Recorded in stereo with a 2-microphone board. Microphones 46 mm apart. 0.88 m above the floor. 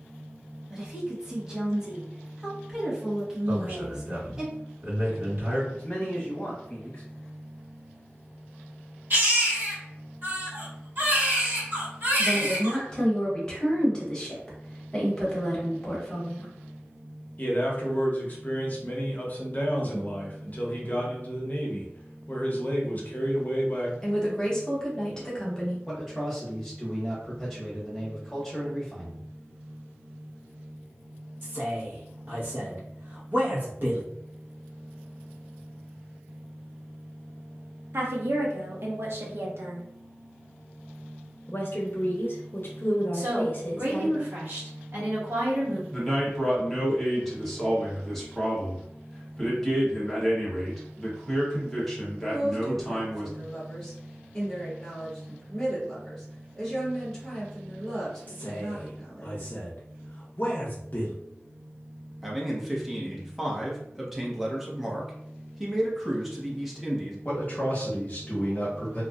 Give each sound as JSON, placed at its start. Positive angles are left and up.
{"t": 0.7, "sound": "a woman speaking", "side_deg": -15, "distance_m": 1.1}
{"t": 3.5, "sound": "a man speaking", "side_deg": -50, "distance_m": 1.6}
{"t": 5.7, "sound": "a man speaking", "side_deg": 25, "distance_m": 1.0}
{"t": 9.1, "sound": "a baby crying", "side_deg": -50, "distance_m": 1.6}
{"t": 12.2, "sound": "a woman speaking", "side_deg": 15, "distance_m": 1.0}
{"t": 17.4, "sound": "a man speaking", "side_deg": 40, "distance_m": 0.7}
{"t": 24.0, "sound": "a woman speaking", "side_deg": 15, "distance_m": 0.8}
{"t": 25.9, "sound": "a man speaking", "side_deg": 10, "distance_m": 0.8}
{"t": 31.4, "sound": "a man speaking", "side_deg": -55, "distance_m": 1.1}
{"t": 37.9, "sound": "a woman speaking", "side_deg": -65, "distance_m": 0.7}
{"t": 41.5, "sound": "a woman speaking", "side_deg": 50, "distance_m": 0.6}
{"t": 43.1, "sound": "a woman speaking", "side_deg": -60, "distance_m": 1.3}
{"t": 45.9, "sound": "a man speaking", "side_deg": 5, "distance_m": 1.1}
{"t": 52.3, "sound": "a woman speaking", "side_deg": 5, "distance_m": 0.8}
{"t": 58.3, "sound": "a man speaking", "side_deg": 40, "distance_m": 0.5}
{"t": 62.2, "sound": "a man speaking", "side_deg": -5, "distance_m": 0.6}
{"t": 67.2, "sound": "a man speaking", "side_deg": 40, "distance_m": 0.9}